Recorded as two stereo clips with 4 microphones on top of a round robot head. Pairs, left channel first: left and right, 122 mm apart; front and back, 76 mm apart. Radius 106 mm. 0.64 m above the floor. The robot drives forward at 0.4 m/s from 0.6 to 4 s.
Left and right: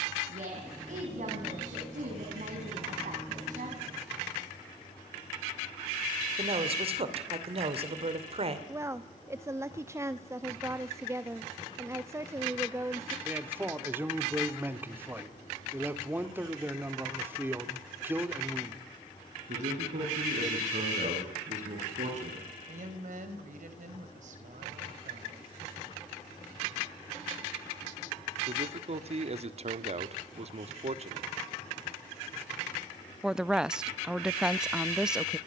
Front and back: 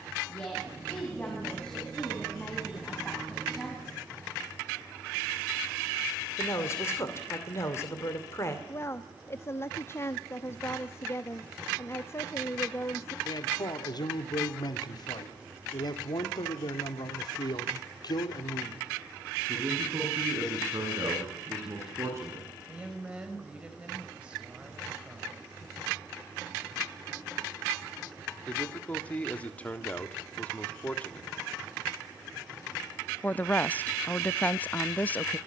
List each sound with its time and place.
0.3 s a woman speaking: 70° right, 6 m; by 3.8 s 85° right, 5.5 m
6.4 s a man speaking: 55° right, 2.5 m
8.7 s a woman speaking: 35° right, 1.0 m
13.2 s a man speaking: 20° right, 2 m
19.5 s a man speaking: 120° right, 9 m
22.7 s a woman speaking: 100° right, 4.5 m
28.5 s a man speaking: 70° right, 1.6 m
33.2 s a woman speaking: 15° right, 0.6 m